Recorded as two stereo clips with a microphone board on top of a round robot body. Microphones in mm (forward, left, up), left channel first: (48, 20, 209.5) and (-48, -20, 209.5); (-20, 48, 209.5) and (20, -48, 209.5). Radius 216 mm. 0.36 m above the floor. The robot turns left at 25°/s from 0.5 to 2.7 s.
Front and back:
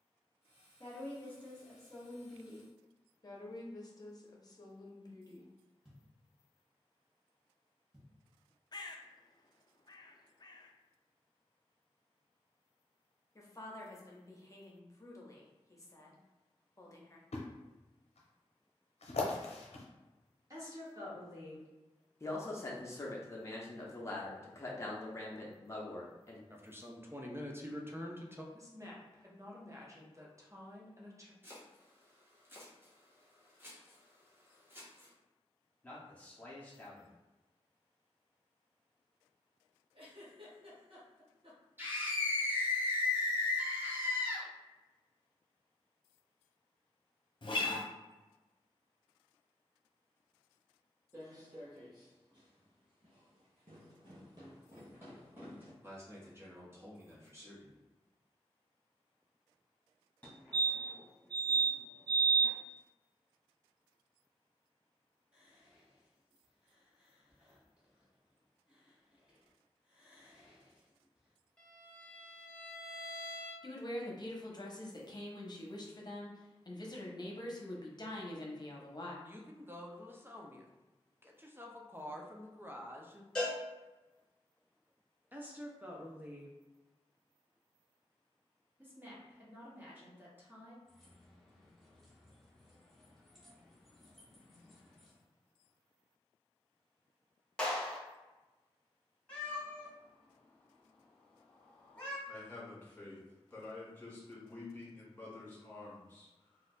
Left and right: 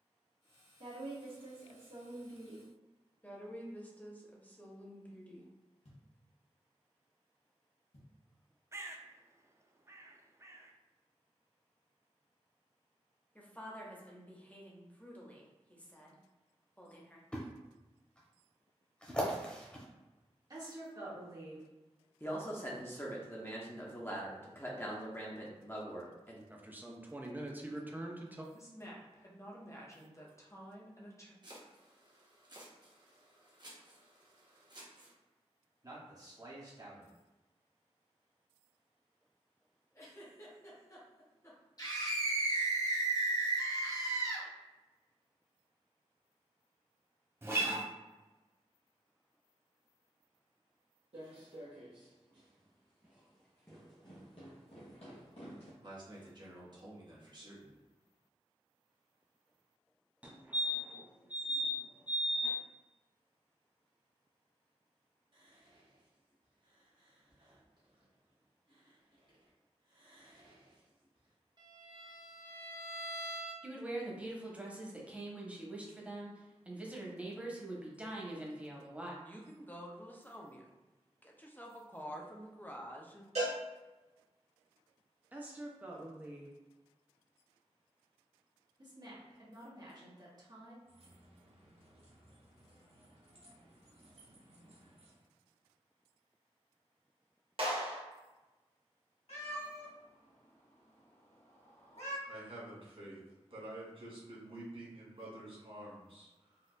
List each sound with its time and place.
0.8 s a woman speaking: 35° right, 1.8 m; by 2.7 s 85° right, 1.8 m
3.2 s a woman speaking: 45° left, 1.1 m
5.8 s a thud: 120° left, 1.2 m
8.7 s a bird: 10° right, 0.6 m
13.3 s a woman speaking: 45° left, 1.1 m
17.3 s a thud: 35° left, 0.7 m
20.5 s a woman speaking: 110° right, 1.9 m
22.2 s a man speaking: 60° left, 0.9 m
26.5 s a man speaking: 120° right, 0.8 m
28.5 s a woman speaking: 160° left, 1.1 m
31.4 s chopping: 95° right, 1.2 m
35.8 s a man speaking: 45° right, 1.7 m
40.0 s a giggle: 175° left, 1.2 m
41.8 s a scream: 145° left, 1.5 m
47.4 s a guitar: 5° right, 1.0 m
51.1 s footsteps: 95° right, 1.4 m; by 55.7 s 125° left, 1.4 m
55.8 s a man speaking: 100° right, 1.6 m
60.2 s a fire alarm: 20° right, 1.9 m
65.3 s whispering: 80° right, 1.7 m
71.6 s a violin: 50° right, 1.4 m
73.6 s a woman speaking: 5° left, 1.1 m
79.2 s a woman speaking: 165° left, 0.8 m
83.3 s a cowbell: 60° right, 1.3 m
85.3 s a woman speaking: 115° right, 0.9 m
88.8 s a woman speaking: 90° right, 1.7 m
90.8 s keys jangling: 65° right, 1.2 m
97.6 s a clap: 55° right, 1.4 m
99.3 s a cat meowing: 105° left, 1.8 m
102.3 s a man speaking: 50° right, 1.8 m